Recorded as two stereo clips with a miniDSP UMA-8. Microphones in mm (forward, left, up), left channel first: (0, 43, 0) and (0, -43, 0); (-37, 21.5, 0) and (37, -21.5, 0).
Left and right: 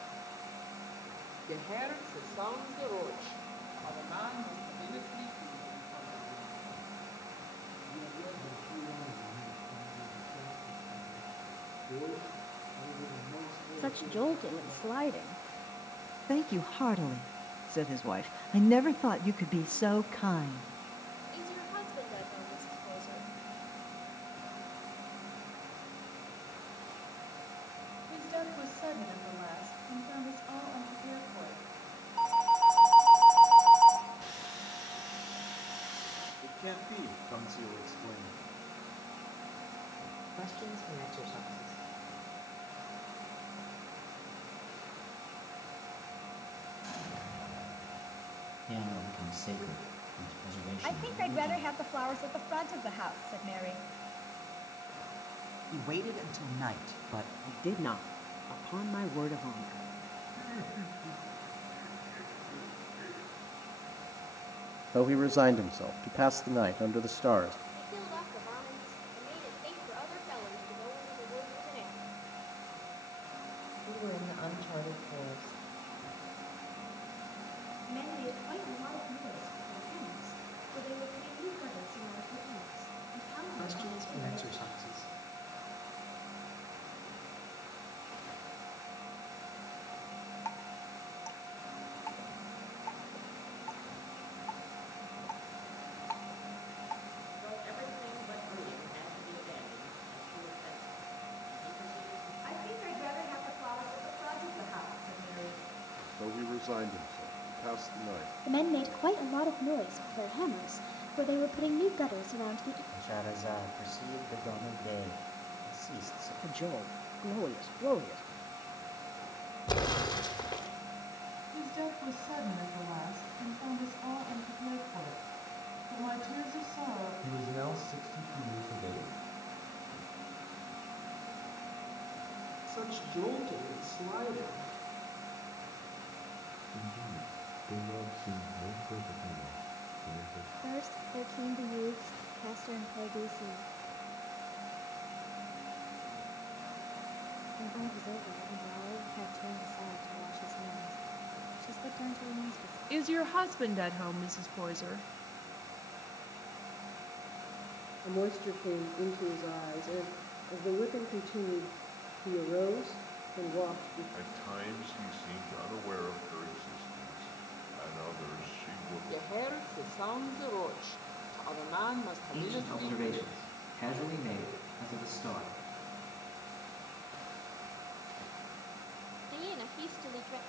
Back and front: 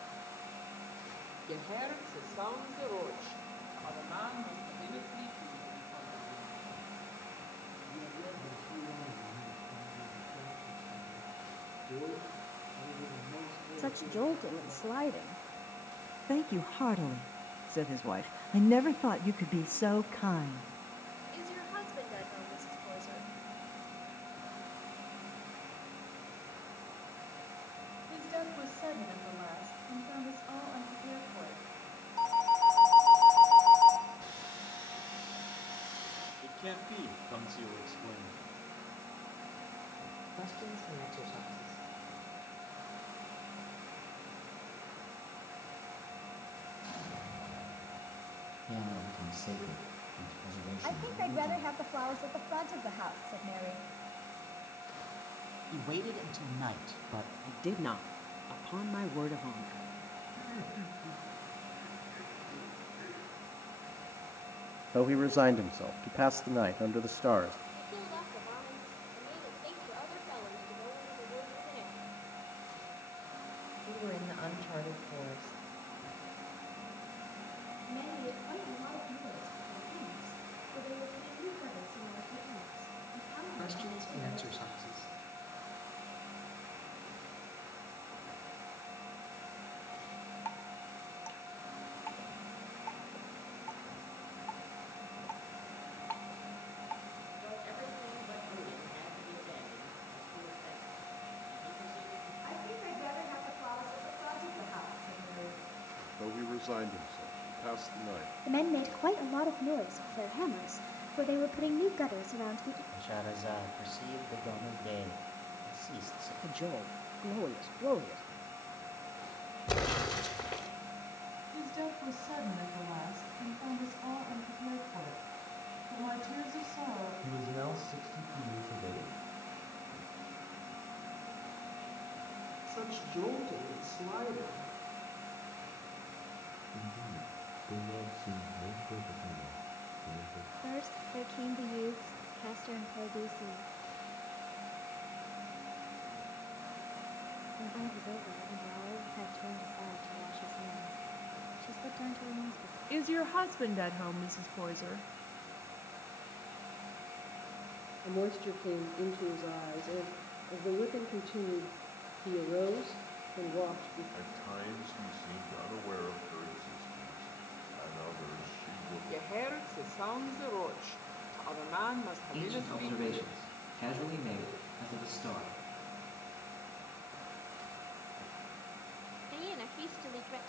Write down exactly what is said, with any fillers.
Gehört zu Soundgeräusch. Aber man muss wirklich such jolting and sliding. Thank you heartily, said his wife. I never thought you could be so kind. Is your husband at home, Missus Poser? His death was sudden at the last, and found us all unprepared for it. It can't be, Concio explained. Questions and exercises. The animal becomes sacred and its preservation. I think I'd rather have the flowers at the front of the house, said Mary. He waited until night, but I did not, upon my word of honor. So he resigned himself to pass the night under the stars. He killed lots of varmints and made it hate for other fellows to go into the woods with an axe. We were in the uncharted forest. Men made quite a lot of noise before cannons, for they were putting new gutters in our two eaves. And how questions and exercises. So everything but brooding had to be abandoned as too expensive. He proceeded to... I think I'd rather have the flowers at the front of the house, said Mary. So he resigned himself to pass the night. The men made quite a lot of noise with their hammers, for they were putting new gutters around the... Shahrazad perceived the dawn of day and ceased. So Jove, glorious, glorious. His death was sudden at the last, and found us all unprepared for it. But my tears of sorrow... He was now sixty-two years of age. Such jolting and sliding. Indeed, their love seemed most perfectly lost, joyful. First there came the youths, Castor and Polydeuces. When all was over, and Raoul had turned aside to wash his hands, she slipped down to her knees beside him. Is your husband at home, Missus Poyser? A moisture came into his eyes, and as the whipping continued, he arose and walked with her. At times he seemed unaware of her existence. At others she would... Gehört zu Soundgeräusch. Our man must have been asleep. Observations, casually made under the star. Helena hastily dressed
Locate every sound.
1.5 s a woman speaking: 50° right, 2 m; by 6.6 s 110° right, 6.5 m
7.9 s a man speaking: 140° left, 7.5 m
13.8 s a woman speaking: 145° left, 0.5 m
16.3 s a man speaking: 140° left, 0.6 m
21.3 s a woman speaking: 100° left, 1.8 m
28.1 s a woman speaking: 95° right, 3.5 m
32.2 s a phone ringing: 175° right, 1.1 m
34.2 s sawing: straight behind, 8 m
36.4 s a man speaking: 140° left, 2.5 m
40.3 s a man speaking: straight behind, 2.5 m
46.8 s an explosion: 175° left, 5 m
48.7 s a man speaking: 175° right, 3.5 m
50.8 s a woman speaking: 15° right, 1.1 m
55.7 s a man speaking: 45° right, 1.4 m
57.4 s a woman speaking: 75° left, 0.5 m
60.4 s laughter: 155° right, 9 m
64.9 s a man speaking: 75° right, 0.6 m
67.8 s a woman speaking: 170° left, 3 m
73.9 s a woman speaking: 115° left, 3 m
77.9 s a woman speaking: 175° right, 7.5 m
83.6 s a man speaking: 135° left, 6.5 m
90.5 s dripping: 115° left, 0.7 m
97.4 s a man speaking: 170° left, 7.5 m
102.4 s a woman speaking: 150° right, 8.5 m
106.2 s a man speaking: 115° right, 1.3 m
108.5 s a woman speaking: 105° left, 1.1 m
112.9 s a man speaking: 140° left, 2.5 m
116.4 s a man speaking: 30° left, 0.5 m
119.7 s an explosion: 120° left, 3 m
121.5 s a woman speaking: 75° right, 5 m
127.2 s a man speaking: 75° right, 3.5 m
132.7 s a woman speaking: 90° right, 5.5 m
136.7 s a man speaking: 165° right, 2.5 m
140.6 s a woman speaking: 135° right, 1.0 m
147.6 s a woman speaking: 85° left, 1.0 m
152.9 s a woman speaking: 165° right, 0.6 m
158.0 s a woman speaking: 130° left, 1.6 m
164.1 s a man speaking: 175° right, 3.5 m
169.1 s a woman speaking: 95° left, 1.4 m
172.3 s a man speaking: 160° left, 6 m
179.3 s a woman speaking: 105° right, 1.3 m